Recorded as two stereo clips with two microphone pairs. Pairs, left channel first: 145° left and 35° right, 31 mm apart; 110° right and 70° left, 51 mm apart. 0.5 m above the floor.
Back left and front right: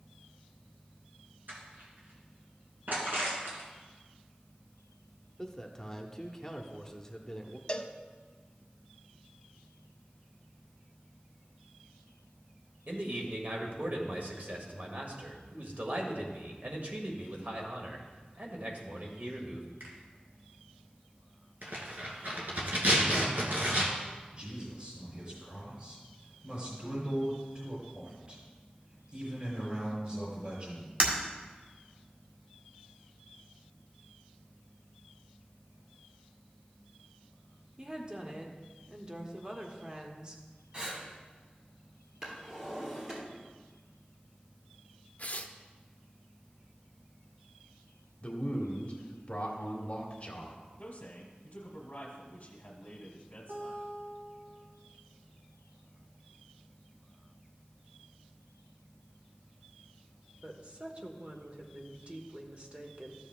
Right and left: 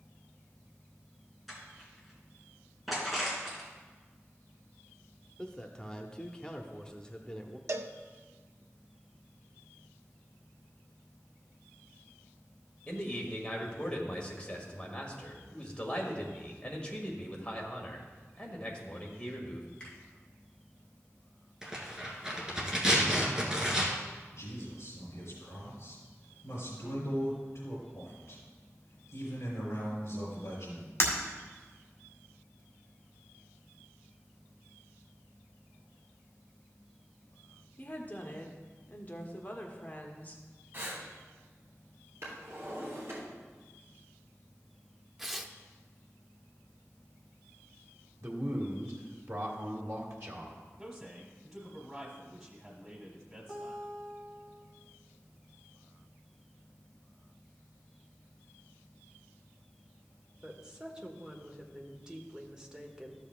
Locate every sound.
1.5 s crushing: 20° right, 3 m
5.4 s a man speaking: 165° right, 0.9 m
7.7 s a cowbell: 90° left, 0.5 m
12.9 s a man speaking: 45° right, 1.6 m
19.8 s a finger snap: 40° right, 3 m
21.6 s tearing paper: 10° right, 1.9 m
24.3 s a man speaking: 85° right, 4 m
31.0 s breaking glass: 70° right, 2.0 m
37.8 s a woman speaking: 75° right, 1.0 m
40.7 s breathing: 25° left, 2 m
42.2 s a drawer: 35° left, 3.5 m
45.2 s tearing paper: 155° left, 0.6 m
48.2 s a man speaking: 95° left, 1.8 m
50.8 s a man speaking: 140° left, 1.3 m
53.5 s a guitar: 25° right, 4 m
60.4 s a woman speaking: straight ahead, 1.1 m